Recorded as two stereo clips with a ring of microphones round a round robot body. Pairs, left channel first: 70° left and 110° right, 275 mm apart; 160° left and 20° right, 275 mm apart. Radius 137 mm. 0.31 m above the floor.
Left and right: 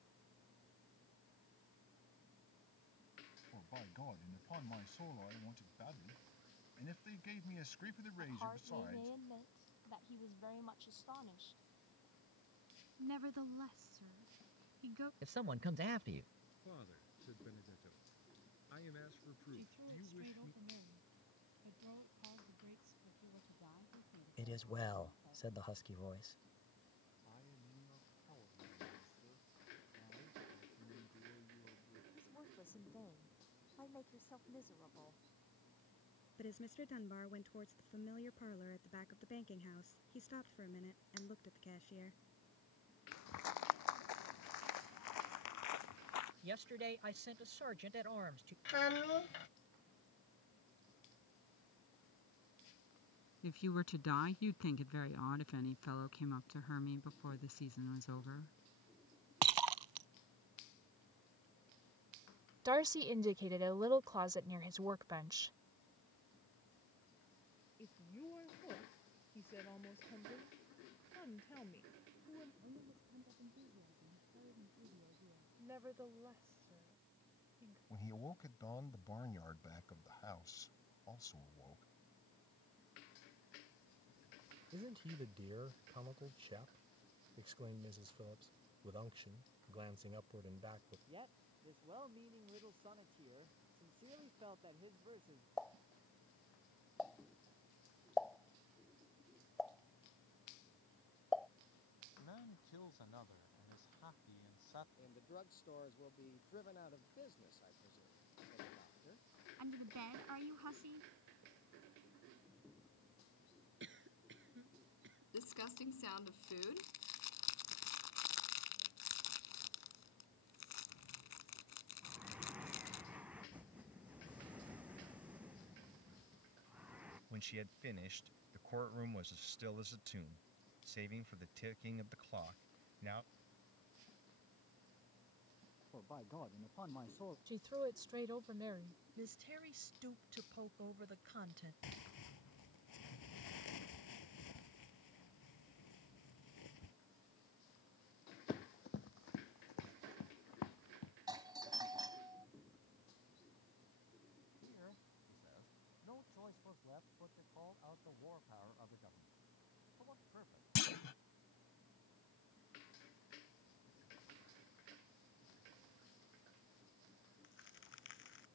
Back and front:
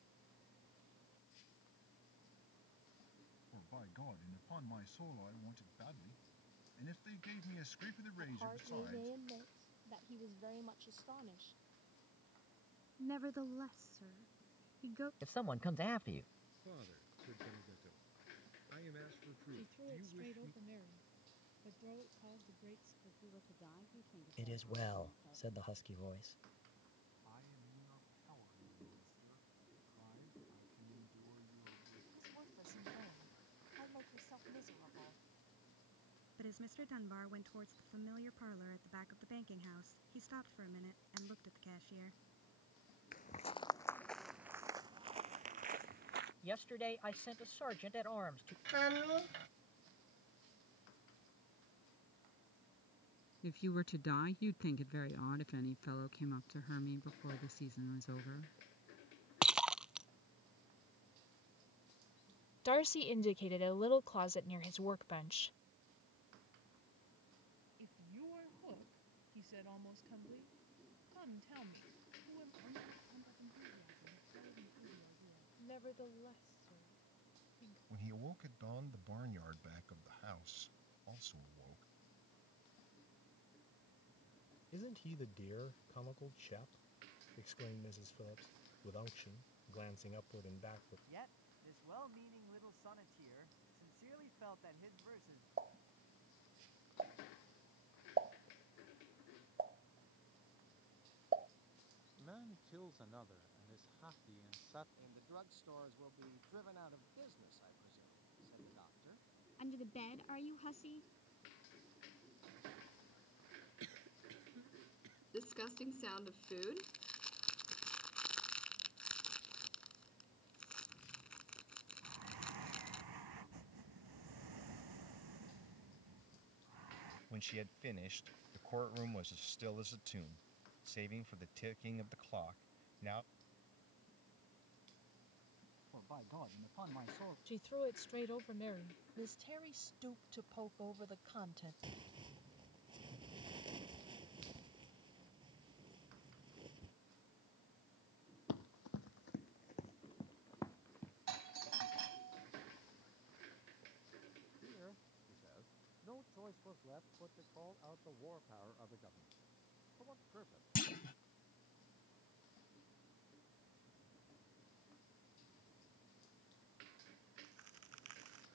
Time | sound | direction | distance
3.5 | a man speaking | 120° left | ?
8.2 | a woman speaking | 40° left | ?
13.0 | a woman speaking | 100° right | ?
15.2 | a man speaking | 125° right | ?
16.6 | a man speaking | 30° left | ?
19.5 | a woman speaking | 80° right | ?
23.0 | a woman speaking | 75° left | ?
24.4 | a man speaking | 125° left | ?
27.2 | a man speaking | straight ahead | ?
32.1 | a woman speaking | 15° right | ?
36.4 | a woman speaking | 5° left | ?
41.2 | a pop | 60° right | ?
43.1 | footsteps | 95° left | ?
46.4 | a man speaking | 120° right | ?
48.6 | a child speaking | 25° left | ?
53.4 | a woman speaking | 105° left | ?
59.4 | breaking glass | 110° right | ?
62.6 | a woman speaking | 170° right | ?
67.8 | a woman speaking | 15° right | ?
72.6 | a woman speaking | 55° right | ?
75.6 | a woman speaking | straight behind | ?
77.9 | a man speaking | 5° right | ?
84.7 | a man speaking | 165° right | ?
91.1 | a man speaking | 40° right | ?
95.6 | a pop | 20° right | ?
102.2 | a man speaking | 65° left | ?
105.0 | a man speaking | 5° left | ?
109.6 | a woman speaking | 135° right | ?
113.8 | a cough | 65° right | ?
115.3 | crumpling | 70° left | ?
122.0 | breathing | 25° right | ?
127.3 | a man speaking | 75° right | ?
135.9 | a man speaking | 15° right | ?
137.5 | a woman speaking | 165° right | ?
139.2 | a woman speaking | 85° right | ?
141.8 | tearing paper | 50° left | ?
148.5 | running footsteps | 140° left | ?
151.3 | a doorbell | 40° right | ?
154.6 | a man speaking | 65° left | ?
160.8 | a clunk | 95° left | ?
167.4 | a crack | 15° left | ?